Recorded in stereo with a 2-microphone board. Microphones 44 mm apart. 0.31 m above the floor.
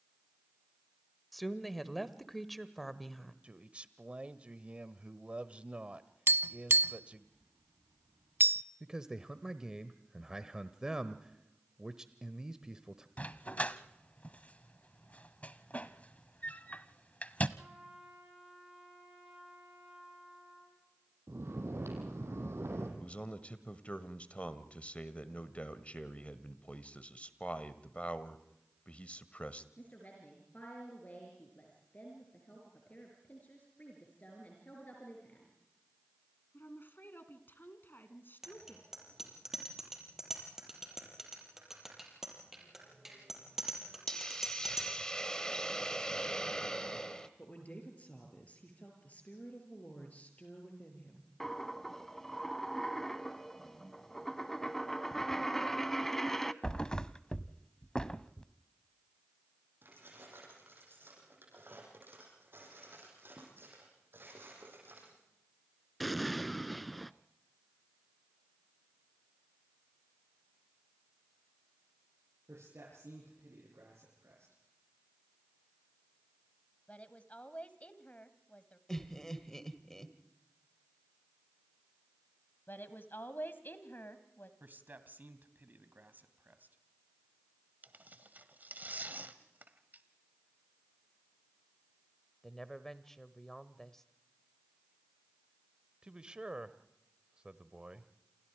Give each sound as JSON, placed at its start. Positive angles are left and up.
{"t": 1.3, "sound": "a woman speaking", "side_deg": 0, "distance_m": 1.2}
{"t": 3.4, "sound": "a man speaking", "side_deg": -30, "distance_m": 1.1}
{"t": 6.3, "sound": "tapping", "side_deg": -70, "distance_m": 0.5}
{"t": 8.8, "sound": "a man speaking", "side_deg": -15, "distance_m": 1.0}
{"t": 13.2, "sound": "a dog barking", "side_deg": 35, "distance_m": 0.8}
{"t": 17.6, "sound": "a trumpet", "side_deg": -10, "distance_m": 9.0}
{"t": 21.3, "sound": "snoring", "side_deg": -80, "distance_m": 4.0}
{"t": 23.0, "sound": "a man speaking", "side_deg": 30, "distance_m": 1.4}
{"t": 29.8, "sound": "a woman speaking", "side_deg": 40, "distance_m": 6.0}
{"t": 36.5, "sound": "a woman speaking", "side_deg": 50, "distance_m": 2.5}
{"t": 38.4, "sound": "a bicycle bell", "side_deg": -10, "distance_m": 6.0}
{"t": 44.1, "sound": "a hiss", "side_deg": 15, "distance_m": 1.7}
{"t": 47.4, "sound": "a woman speaking", "side_deg": 35, "distance_m": 6.5}
{"t": 51.4, "sound": "a dropped coin", "side_deg": 10, "distance_m": 0.7}
{"t": 56.6, "sound": "a thud", "side_deg": 20, "distance_m": 0.7}
{"t": 59.8, "sound": "keys jangling", "side_deg": -55, "distance_m": 9.0}
{"t": 66.0, "sound": "an explosion", "side_deg": 0, "distance_m": 0.6}
{"t": 72.5, "sound": "a man speaking", "side_deg": -80, "distance_m": 8.0}
{"t": 76.9, "sound": "a woman speaking", "side_deg": 30, "distance_m": 1.6}
{"t": 78.9, "sound": "laughter", "side_deg": 10, "distance_m": 1.7}
{"t": 82.7, "sound": "a woman speaking", "side_deg": 50, "distance_m": 2.0}
{"t": 84.6, "sound": "a man speaking", "side_deg": -45, "distance_m": 2.5}
{"t": 87.8, "sound": "tearing paper", "side_deg": -45, "distance_m": 1.5}
{"t": 92.4, "sound": "a woman speaking", "side_deg": 10, "distance_m": 1.1}
{"t": 96.0, "sound": "a man speaking", "side_deg": -20, "distance_m": 1.1}